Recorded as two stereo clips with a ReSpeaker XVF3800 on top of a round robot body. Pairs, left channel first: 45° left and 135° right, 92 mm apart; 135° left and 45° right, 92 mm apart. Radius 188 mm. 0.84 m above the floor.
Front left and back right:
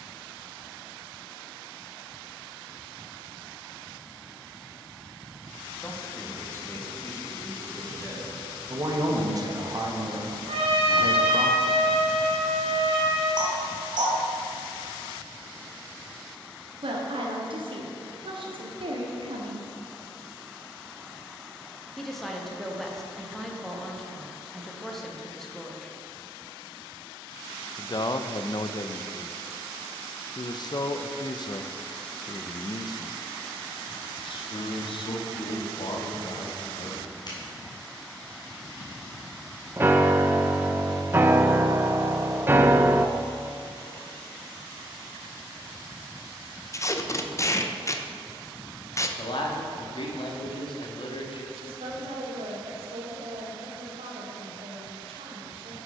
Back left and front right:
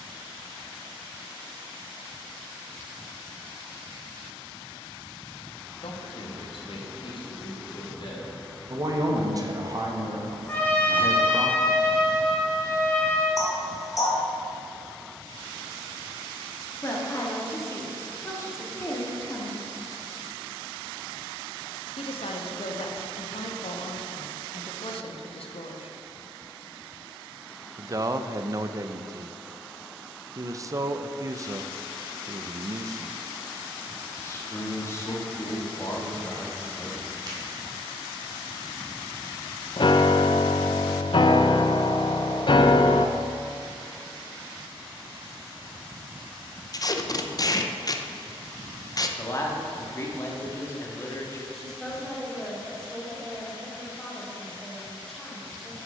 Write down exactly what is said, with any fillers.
The Wyomings had a high mother and had crops. Well, I ought to see. Not very funny. He decided to go west and try to fall on him, and to force him to disgorge. The dog had no dignity. He was so effusive, he was a nuisance. Swimming so few far without her. The Latin and Greek languages and literatures. He spoke well English, but spoke it in a thick, methodic manner, time to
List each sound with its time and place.
5.8 s a man speaking: 115° left, 1.6 m; by 8.3 s 105° left, 3.5 m
8.7 s a man speaking: 90° right, 1.7 m
10.5 s a trumpet: 150° right, 1.3 m
13.4 s knocking: 170° right, 1.9 m
16.8 s a woman speaking: 165° right, 1.7 m
22.0 s a woman speaking: 130° left, 1.5 m
27.8 s a man speaking: 5° left, 0.7 m
34.2 s a man speaking: 75° left, 1.6 m
37.3 s a finger snap: straight ahead, 2.5 m
39.8 s a piano: 160° left, 0.7 m
46.7 s tape being pulled: 95° left, 1.0 m
49.2 s a man speaking: 75° left, 1.7 m
51.5 s a woman speaking: 140° right, 2.5 m